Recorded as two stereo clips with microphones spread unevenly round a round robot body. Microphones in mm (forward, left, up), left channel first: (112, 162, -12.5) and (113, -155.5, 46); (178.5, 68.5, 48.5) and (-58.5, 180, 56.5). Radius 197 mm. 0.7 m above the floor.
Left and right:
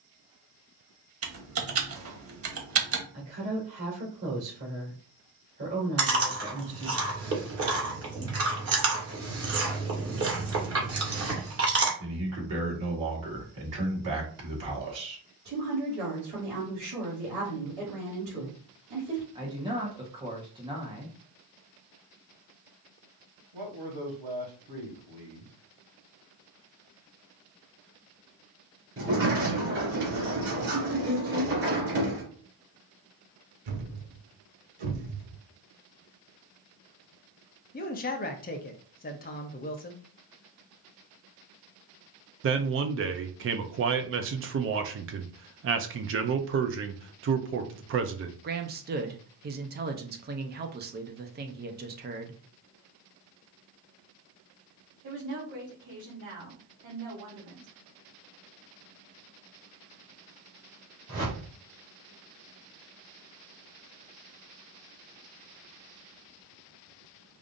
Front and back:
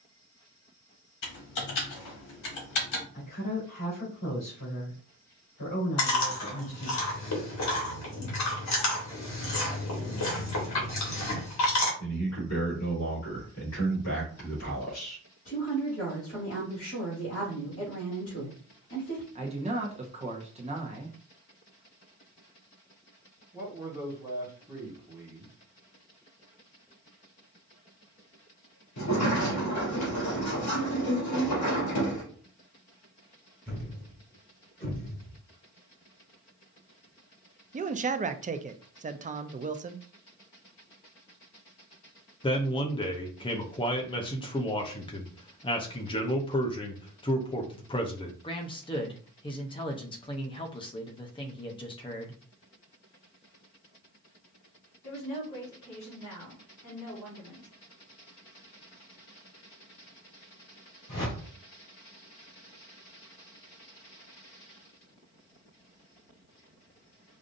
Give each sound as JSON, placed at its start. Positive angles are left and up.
{"t": 1.2, "sound": "typing on a keyboard", "azimuth_deg": -50, "distance_m": 1.0}
{"t": 3.1, "sound": "a woman speaking", "azimuth_deg": -50, "distance_m": 2.5}
{"t": 6.0, "sound": "chewing", "azimuth_deg": -40, "distance_m": 1.8}
{"t": 12.0, "sound": "a man speaking", "azimuth_deg": -65, "distance_m": 2.5}
{"t": 15.4, "sound": "a woman speaking", "azimuth_deg": -85, "distance_m": 2.0}
{"t": 19.4, "sound": "a man speaking", "azimuth_deg": -170, "distance_m": 0.8}
{"t": 23.5, "sound": "a man speaking", "azimuth_deg": -125, "distance_m": 1.3}
{"t": 29.0, "sound": "a sliding door", "azimuth_deg": -40, "distance_m": 3.0}
{"t": 33.7, "sound": "a thud", "azimuth_deg": -110, "distance_m": 0.9}
{"t": 37.7, "sound": "a man speaking", "azimuth_deg": 105, "distance_m": 0.5}
{"t": 42.4, "sound": "a man speaking", "azimuth_deg": -70, "distance_m": 0.5}
{"t": 48.4, "sound": "a man speaking", "azimuth_deg": -50, "distance_m": 0.6}
{"t": 55.0, "sound": "a woman speaking", "azimuth_deg": -45, "distance_m": 2.5}
{"t": 61.1, "sound": "a whoosh", "azimuth_deg": -50, "distance_m": 2.5}